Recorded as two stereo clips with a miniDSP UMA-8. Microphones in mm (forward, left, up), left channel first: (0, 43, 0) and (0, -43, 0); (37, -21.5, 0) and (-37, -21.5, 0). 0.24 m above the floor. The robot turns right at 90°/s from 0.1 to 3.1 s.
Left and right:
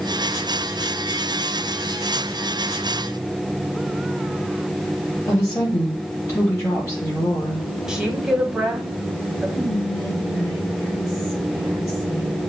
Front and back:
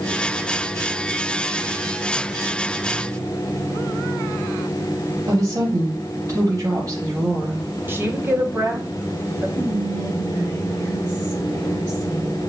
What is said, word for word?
Of a sudden, Toby drops his roar. Do you get a breath?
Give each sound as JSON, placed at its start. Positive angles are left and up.
{"t": 5.3, "sound": "a woman speaking", "azimuth_deg": 140, "distance_m": 3.5}
{"t": 7.9, "sound": "a woman speaking", "azimuth_deg": -165, "distance_m": 1.3}
{"t": 9.6, "sound": "whispering", "azimuth_deg": 140, "distance_m": 2.5}